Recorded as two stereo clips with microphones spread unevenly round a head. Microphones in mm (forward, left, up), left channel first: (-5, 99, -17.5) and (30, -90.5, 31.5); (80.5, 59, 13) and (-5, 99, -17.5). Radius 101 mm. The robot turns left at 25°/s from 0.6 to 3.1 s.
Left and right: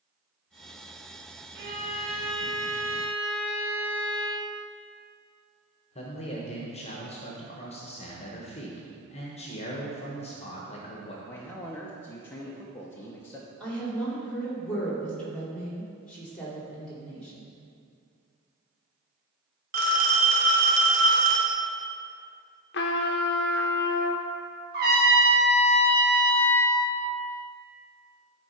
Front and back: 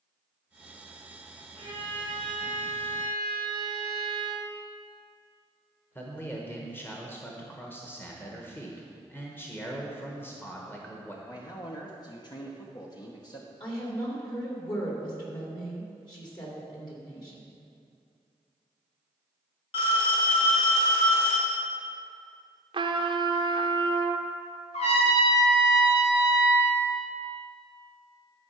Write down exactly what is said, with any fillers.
Suddenly, a dim shadow swept across the sand at her feet, and she arrowed from the spot like a white. Why, how on earth do you train a football team except. I have not heard a word, Mister Redmayne, she said with indignation.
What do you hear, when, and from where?
1.6 s a violin: 125° right, 1.3 m; by 4.5 s 165° right, 1.3 m
6.0 s a man speaking: 45° left, 1.3 m
11.2 s a man speaking: 20° left, 1.0 m
13.6 s a woman speaking: 15° left, 3.5 m
19.7 s a phone ringing: 40° right, 1.5 m
22.7 s a trumpet: 130° left, 0.8 m
24.7 s a trumpet: 35° right, 1.4 m